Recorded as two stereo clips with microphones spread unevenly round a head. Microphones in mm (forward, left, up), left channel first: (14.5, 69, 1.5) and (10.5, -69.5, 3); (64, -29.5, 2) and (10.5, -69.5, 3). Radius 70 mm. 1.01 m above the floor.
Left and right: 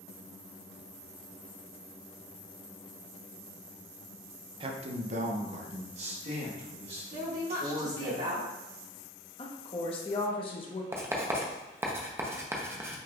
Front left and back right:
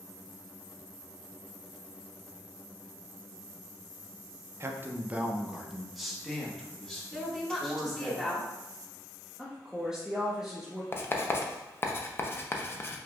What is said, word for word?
Captain Baumgarten stand with his There will be much to see about. Of course, the officers were...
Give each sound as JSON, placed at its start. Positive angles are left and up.
{"t": 4.6, "sound": "a man speaking", "azimuth_deg": -125, "distance_m": 0.5}
{"t": 7.1, "sound": "a woman speaking", "azimuth_deg": -55, "distance_m": 2.0}
{"t": 9.4, "sound": "a woman speaking", "azimuth_deg": 135, "distance_m": 0.9}
{"t": 10.9, "sound": "writing", "azimuth_deg": -20, "distance_m": 0.7}